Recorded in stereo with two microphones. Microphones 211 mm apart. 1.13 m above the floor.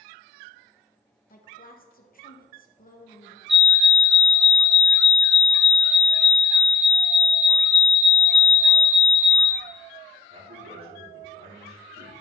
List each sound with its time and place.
1.3 s a woman speaking: 45° left (ahead or behind), 1.0 m
3.5 s a fire alarm: 25° right (ahead or behind), 1.6 m
10.3 s a man speaking: 80° right, 3 m